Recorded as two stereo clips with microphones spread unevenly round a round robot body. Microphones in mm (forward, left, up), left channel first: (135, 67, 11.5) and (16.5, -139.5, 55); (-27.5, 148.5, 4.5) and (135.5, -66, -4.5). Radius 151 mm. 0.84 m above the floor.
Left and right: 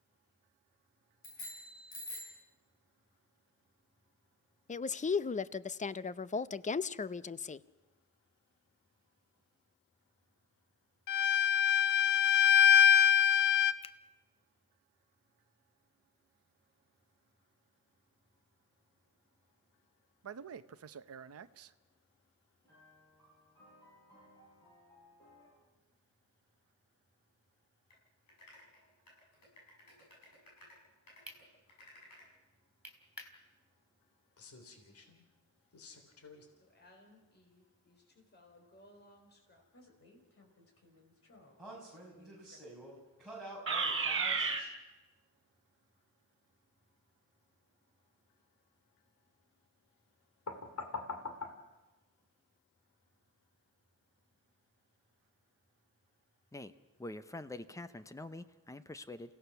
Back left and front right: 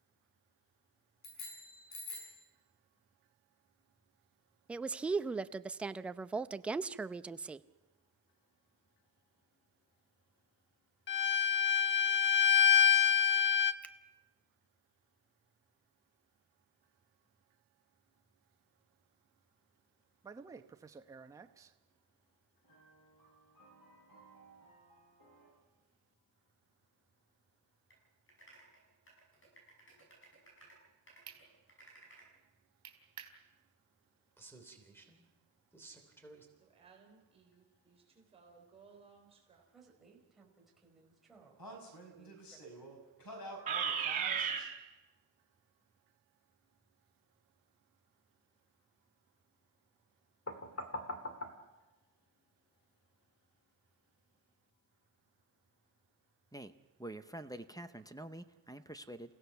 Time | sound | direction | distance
1.2 | a bicycle bell | 105° left | 6 m
4.7 | a woman speaking | 30° left | 0.6 m
11.1 | a violin | 80° left | 0.9 m
13.8 | a finger snap | 45° left | 0.6 m
20.2 | a man speaking | 125° right | 0.8 m
22.6 | a piano | 140° left | 9.5 m
27.9 | typing on a keyboard | 85° left | 7 m
31.3 | cutlery clinking | 35° right | 3.5 m
34.4 | a man speaking | 45° left | 3.5 m
36.6 | a woman speaking | 15° left | 4 m
39.7 | a woman speaking | 35° left | 5.5 m
41.6 | a man speaking | 150° left | 5.5 m
43.7 | a fire alarm | 105° right | 2.5 m
50.5 | knocking | 95° left | 2 m
56.5 | a man speaking | 65° left | 0.7 m